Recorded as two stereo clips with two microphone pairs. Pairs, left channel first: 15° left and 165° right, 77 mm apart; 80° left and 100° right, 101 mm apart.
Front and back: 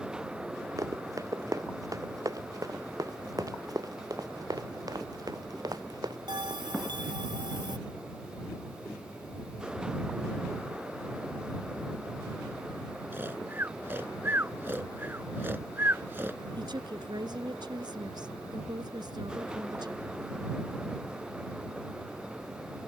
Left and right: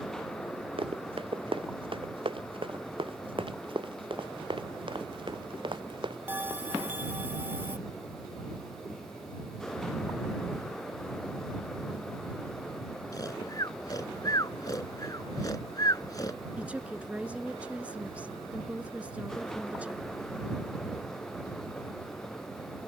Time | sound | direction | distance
0.8 | running footsteps | 125° right | ?
6.3 | a bell | 170° right | ?
13.1 | snoring | 130° left | ?
16.6 | a woman speaking | 175° right | ?